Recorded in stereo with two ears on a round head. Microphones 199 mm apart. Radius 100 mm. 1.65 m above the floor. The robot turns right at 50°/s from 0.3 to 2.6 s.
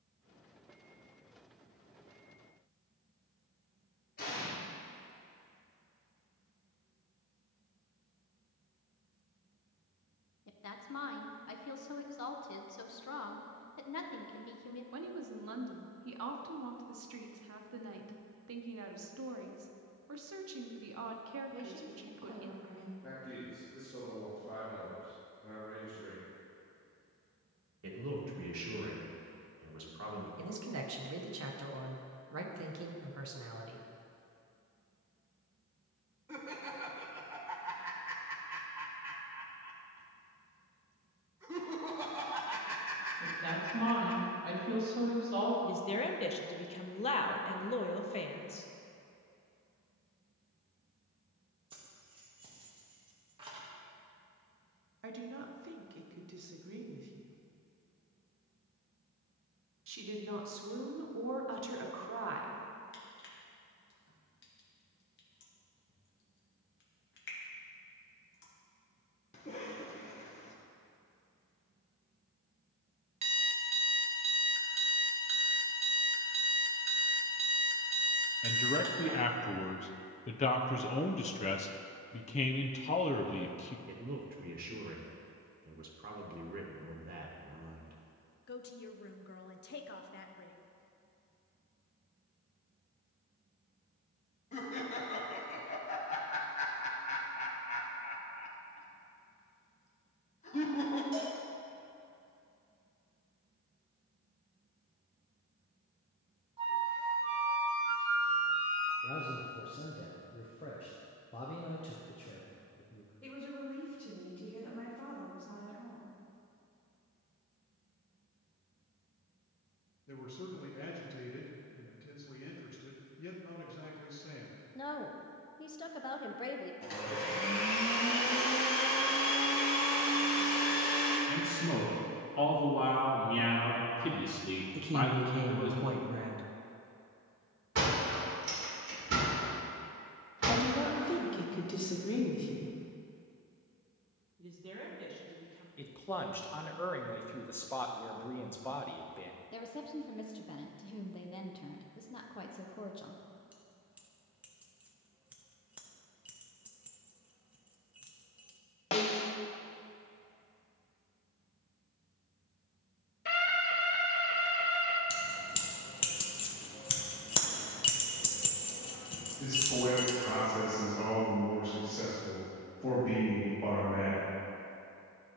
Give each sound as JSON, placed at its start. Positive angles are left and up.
{"t": 4.2, "sound": "an explosion", "side_deg": 40, "distance_m": 1.5}
{"t": 10.5, "sound": "a woman speaking", "side_deg": 80, "distance_m": 0.8}
{"t": 14.9, "sound": "a woman speaking", "side_deg": -70, "distance_m": 0.8}
{"t": 21.5, "sound": "a woman speaking", "side_deg": -20, "distance_m": 0.8}
{"t": 23.0, "sound": "a man speaking", "side_deg": 5, "distance_m": 2.5}
{"t": 27.8, "sound": "a man speaking", "side_deg": -65, "distance_m": 1.7}
{"t": 30.4, "sound": "a man speaking", "side_deg": -65, "distance_m": 1.0}
{"t": 36.3, "sound": "laughter", "side_deg": -10, "distance_m": 1.0}
{"t": 43.2, "sound": "a woman speaking", "side_deg": -40, "distance_m": 2.0}
{"t": 45.6, "sound": "a woman speaking", "side_deg": 30, "distance_m": 0.7}
{"t": 51.7, "sound": "keys jangling", "side_deg": -20, "distance_m": 1.2}
{"t": 55.0, "sound": "a woman speaking", "side_deg": -50, "distance_m": 0.9}
{"t": 59.9, "sound": "a woman speaking", "side_deg": -65, "distance_m": 0.9}
{"t": 62.9, "sound": "crushing", "side_deg": 50, "distance_m": 1.2}
{"t": 69.3, "sound": "a cough", "side_deg": 30, "distance_m": 1.2}
{"t": 73.2, "sound": "an alarm clock", "side_deg": -30, "distance_m": 0.9}
{"t": 78.4, "sound": "a man speaking", "side_deg": 30, "distance_m": 0.5}
{"t": 83.9, "sound": "a man speaking", "side_deg": -45, "distance_m": 0.9}
{"t": 88.5, "sound": "a woman speaking", "side_deg": 45, "distance_m": 0.6}
{"t": 94.5, "sound": "laughter", "side_deg": 30, "distance_m": 1.0}
{"t": 101.1, "sound": "a cowbell", "side_deg": -25, "distance_m": 2.5}
{"t": 106.6, "sound": "a flute", "side_deg": -20, "distance_m": 1.5}
{"t": 109.0, "sound": "a man speaking", "side_deg": 25, "distance_m": 0.7}
{"t": 113.2, "sound": "a woman speaking", "side_deg": 10, "distance_m": 1.9}
{"t": 120.1, "sound": "a man speaking", "side_deg": 45, "distance_m": 0.9}
{"t": 124.8, "sound": "a woman speaking", "side_deg": 20, "distance_m": 0.6}
{"t": 126.8, "sound": "a blender", "side_deg": 45, "distance_m": 2.5}
{"t": 131.3, "sound": "a man speaking", "side_deg": 65, "distance_m": 1.7}
{"t": 134.7, "sound": "a woman speaking", "side_deg": -25, "distance_m": 0.8}
{"t": 137.8, "sound": "a door slam", "side_deg": -55, "distance_m": 3.0}
{"t": 140.5, "sound": "a woman speaking", "side_deg": 20, "distance_m": 1.1}
{"t": 144.4, "sound": "a woman speaking", "side_deg": -25, "distance_m": 1.4}
{"t": 145.8, "sound": "a man speaking", "side_deg": 10, "distance_m": 0.7}
{"t": 149.5, "sound": "a woman speaking", "side_deg": 25, "distance_m": 0.6}
{"t": 153.5, "sound": "keys jangling", "side_deg": -5, "distance_m": 0.7}
{"t": 158.9, "sound": "a snare drum", "side_deg": 30, "distance_m": 0.6}
{"t": 163.2, "sound": "a scream", "side_deg": 50, "distance_m": 1.4}
{"t": 165.1, "sound": "keys jangling", "side_deg": 25, "distance_m": 0.7}
{"t": 169.4, "sound": "a man speaking", "side_deg": 10, "distance_m": 2.5}